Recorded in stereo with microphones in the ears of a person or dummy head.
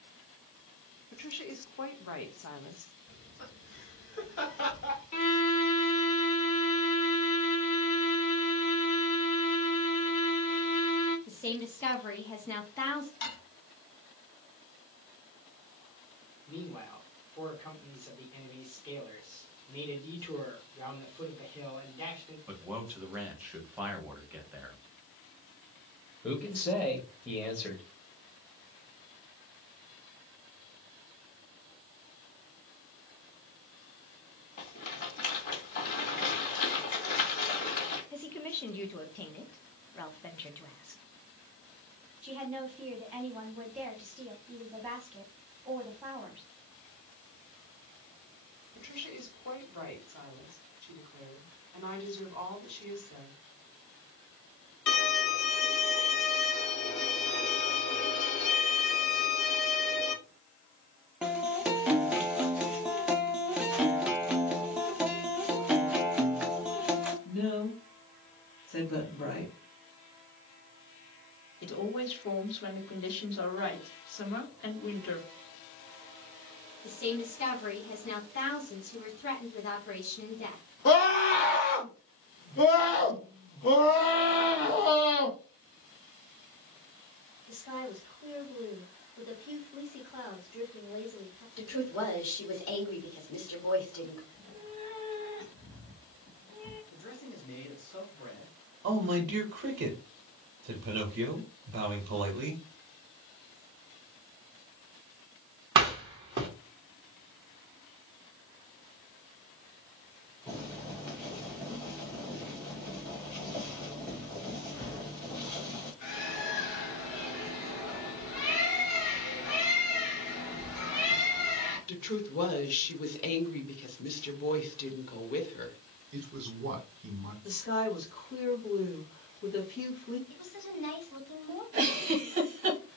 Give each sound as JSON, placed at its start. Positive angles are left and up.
{"t": 1.1, "sound": "a woman speaking", "side_deg": 65, "distance_m": 1.2}
{"t": 3.1, "sound": "laughter", "side_deg": 85, "distance_m": 1.6}
{"t": 5.1, "sound": "a violin", "side_deg": 45, "distance_m": 1.3}
{"t": 11.3, "sound": "a woman speaking", "side_deg": 15, "distance_m": 0.5}
{"t": 13.2, "sound": "dishes clattering", "side_deg": 55, "distance_m": 2.0}
{"t": 16.5, "sound": "a man speaking", "side_deg": 25, "distance_m": 1.3}
{"t": 22.5, "sound": "a man speaking", "side_deg": -5, "distance_m": 0.9}
{"t": 26.2, "sound": "a man speaking", "side_deg": 5, "distance_m": 0.9}
{"t": 34.6, "sound": "a rattle", "side_deg": 45, "distance_m": 1.8}
{"t": 38.1, "sound": "a woman speaking", "side_deg": 15, "distance_m": 0.5}
{"t": 42.2, "sound": "a woman speaking", "side_deg": 0, "distance_m": 1.1}
{"t": 48.8, "sound": "a woman speaking", "side_deg": 70, "distance_m": 2.0}
{"t": 54.9, "sound": "a violin", "side_deg": 65, "distance_m": 1.1}
{"t": 61.2, "sound": "a guitar", "side_deg": -5, "distance_m": 0.6}
{"t": 67.2, "sound": "a woman speaking", "side_deg": 55, "distance_m": 1.2}
{"t": 71.6, "sound": "a woman speaking", "side_deg": 60, "distance_m": 1.2}
{"t": 76.8, "sound": "a woman speaking", "side_deg": 65, "distance_m": 1.1}
{"t": 80.8, "sound": "a scream", "side_deg": 50, "distance_m": 1.0}
{"t": 87.5, "sound": "a woman speaking", "side_deg": 55, "distance_m": 1.7}
{"t": 91.6, "sound": "a woman speaking", "side_deg": 85, "distance_m": 1.9}
{"t": 94.3, "sound": "a cat meowing", "side_deg": 30, "distance_m": 1.1}
{"t": 96.9, "sound": "a man speaking", "side_deg": 90, "distance_m": 1.6}
{"t": 98.8, "sound": "a man speaking", "side_deg": -55, "distance_m": 0.7}
{"t": 105.8, "sound": "a door slam", "side_deg": -25, "distance_m": 0.5}
{"t": 110.5, "sound": "boiling", "side_deg": 10, "distance_m": 0.8}
{"t": 116.0, "sound": "a bird", "side_deg": 70, "distance_m": 1.3}
{"t": 121.9, "sound": "a woman speaking", "side_deg": 45, "distance_m": 1.1}
{"t": 126.1, "sound": "a man speaking", "side_deg": -60, "distance_m": 0.9}
{"t": 127.4, "sound": "a woman speaking", "side_deg": 60, "distance_m": 1.8}
{"t": 130.3, "sound": "a woman speaking", "side_deg": 70, "distance_m": 1.3}
{"t": 131.8, "sound": "a giggle", "side_deg": -45, "distance_m": 1.0}